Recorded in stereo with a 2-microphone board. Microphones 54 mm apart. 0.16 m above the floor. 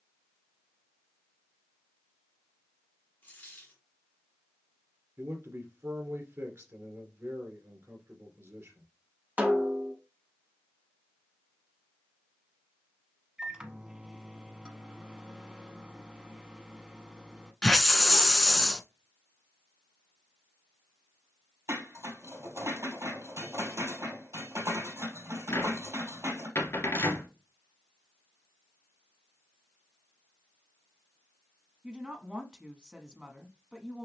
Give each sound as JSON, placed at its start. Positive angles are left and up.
{"t": 3.2, "sound": "a dropped coin", "side_deg": 35, "distance_m": 2.0}
{"t": 5.2, "sound": "a man speaking", "side_deg": -55, "distance_m": 2.0}
{"t": 9.4, "sound": "a snare drum", "side_deg": -25, "distance_m": 1.0}
{"t": 13.4, "sound": "a microwave", "side_deg": -20, "distance_m": 1.0}
{"t": 17.6, "sound": "a hiss", "side_deg": 10, "distance_m": 0.6}
{"t": 21.7, "sound": "dishes clattering", "side_deg": -75, "distance_m": 3.0}
{"t": 25.5, "sound": "a cupboard door", "side_deg": 55, "distance_m": 1.8}
{"t": 31.8, "sound": "a woman speaking", "side_deg": -20, "distance_m": 1.1}